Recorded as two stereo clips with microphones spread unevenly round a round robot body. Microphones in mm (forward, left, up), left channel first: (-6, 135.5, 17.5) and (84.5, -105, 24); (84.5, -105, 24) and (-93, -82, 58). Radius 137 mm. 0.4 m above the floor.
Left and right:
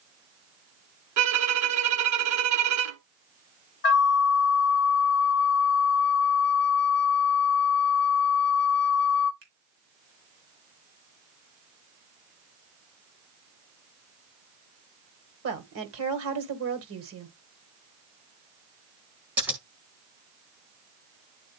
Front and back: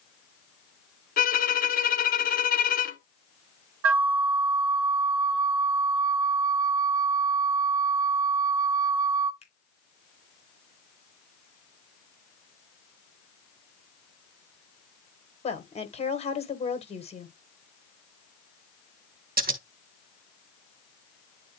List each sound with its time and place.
1.2 s a violin: 50° right, 1.6 m
3.8 s a flute: 165° left, 0.6 m
9.4 s a finger snap: 60° right, 3.5 m
15.4 s a woman speaking: 50° right, 1.9 m
19.4 s scissors: 155° right, 2 m